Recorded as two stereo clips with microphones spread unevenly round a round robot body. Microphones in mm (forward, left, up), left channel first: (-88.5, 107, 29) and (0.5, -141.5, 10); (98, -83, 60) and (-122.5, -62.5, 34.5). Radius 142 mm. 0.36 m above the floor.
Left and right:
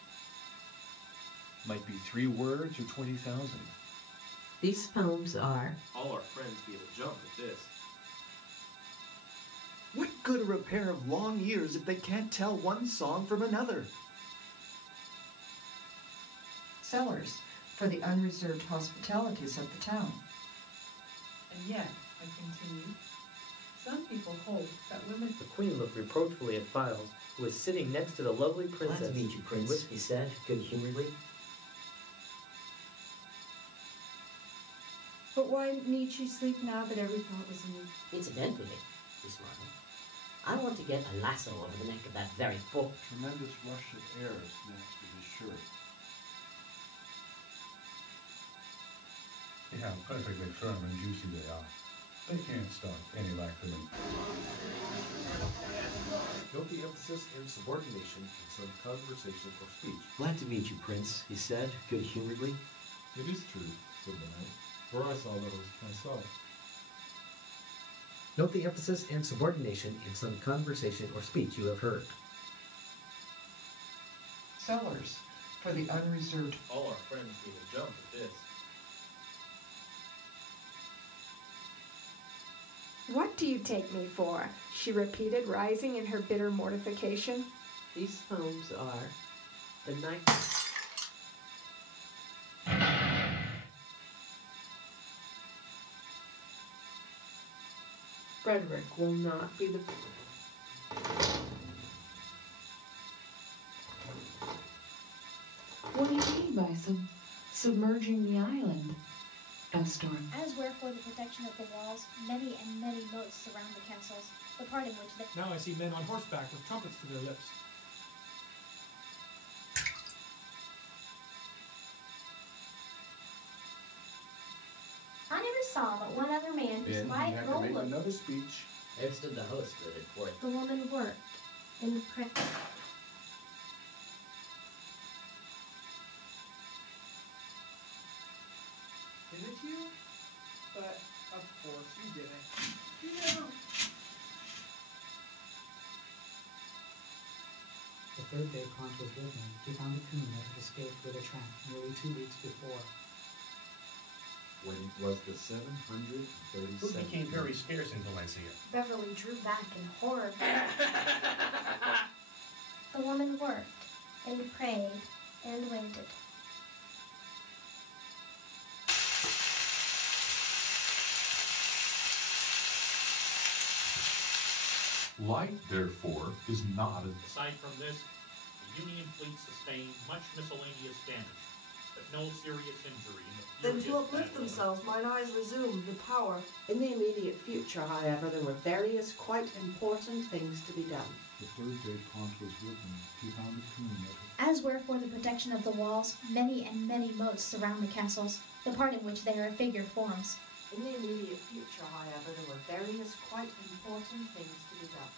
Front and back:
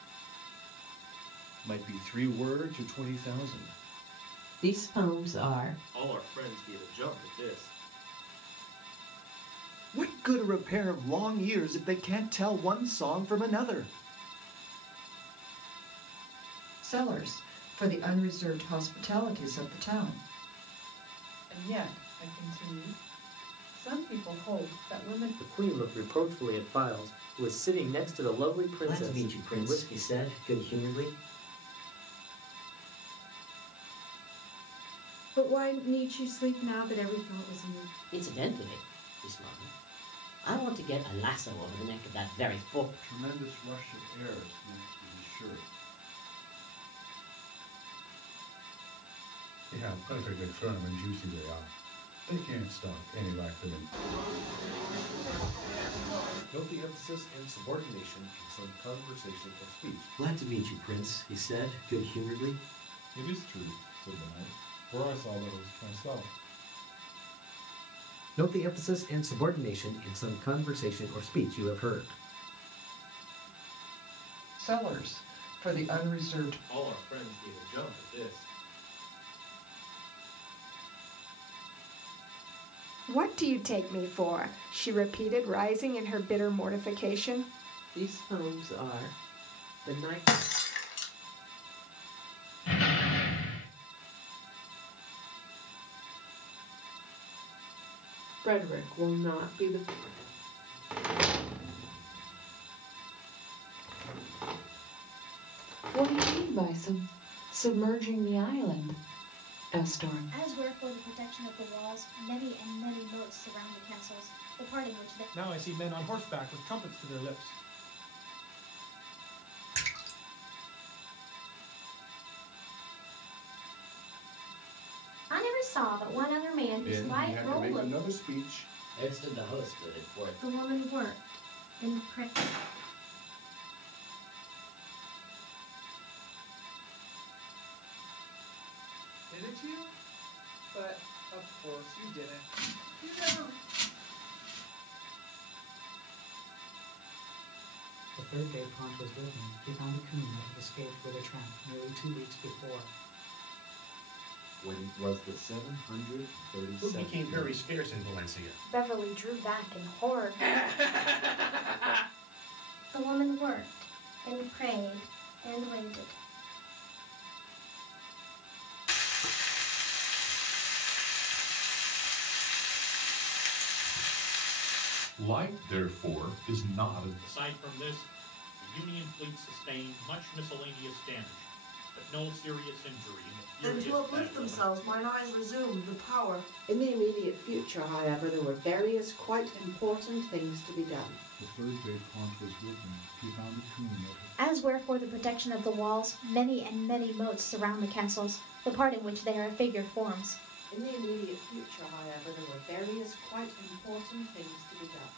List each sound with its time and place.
1.6 s a man speaking: 165° right, 1.5 m
4.6 s a woman speaking: 135° left, 1.0 m
5.9 s a man speaking: 160° right, 3 m
9.9 s a man speaking: 130° right, 0.8 m
16.8 s a woman speaking: 145° right, 2.5 m
21.5 s a woman speaking: 125° right, 2 m
25.4 s a man speaking: 165° right, 0.9 m
28.9 s a man speaking: straight ahead, 1.3 m
35.4 s a woman speaking: 15° right, 1.3 m
38.1 s a man speaking: 10° right, 1.1 m
42.9 s a man speaking: 160° right, 1.8 m
49.7 s a man speaking: 150° right, 2 m
53.9 s frying: 120° right, 2 m
56.5 s a man speaking: 45° left, 1.2 m
60.2 s a man speaking: 160° right, 2.5 m
63.1 s a man speaking: 55° left, 1.1 m
68.4 s a man speaking: 95° left, 1.1 m
74.6 s a woman speaking: 125° right, 2 m
76.7 s a man speaking: straight ahead, 1.6 m
83.1 s a woman speaking: 130° right, 0.8 m
88.0 s a woman speaking: 150° right, 1.1 m
90.3 s breaking glass: 40° right, 0.8 m
92.7 s a door slam: 10° left, 1.1 m
98.4 s a woman speaking: straight behind, 1.1 m
99.9 s a rattle: 120° right, 0.5 m
105.9 s a woman speaking: 75° right, 1.6 m
110.3 s a woman speaking: 160° right, 1.7 m
115.3 s a man speaking: 85° left, 1.0 m
119.8 s a splash: 130° right, 1.8 m
125.3 s a woman speaking: 150° right, 2.5 m
126.8 s a man speaking: 145° right, 2.5 m
129.0 s a man speaking: 175° left, 1.7 m
130.4 s a woman speaking: 170° right, 2 m
132.3 s a gunshot: 145° right, 1.6 m
139.3 s a woman speaking: 130° right, 1.9 m
142.5 s a bird: 125° right, 2.0 m
148.2 s a man speaking: 145° right, 3.5 m
154.6 s a man speaking: 85° right, 1.3 m
156.8 s a man speaking: 150° right, 2 m
158.7 s a woman speaking: 90° right, 1.5 m
160.4 s laughter: 135° right, 1.7 m
162.9 s a woman speaking: 160° right, 2.5 m
168.9 s frying: 45° left, 0.8 m
175.2 s a man speaking: 145° right, 3.5 m
177.2 s a man speaking: 10° right, 1.6 m
183.6 s a woman speaking: 145° right, 3.5 m
186.7 s a woman speaking: straight behind, 1.3 m
191.4 s a man speaking: 155° right, 2.5 m
194.4 s a woman speaking: 110° right, 1.4 m
200.7 s a woman speaking: 35° left, 1.6 m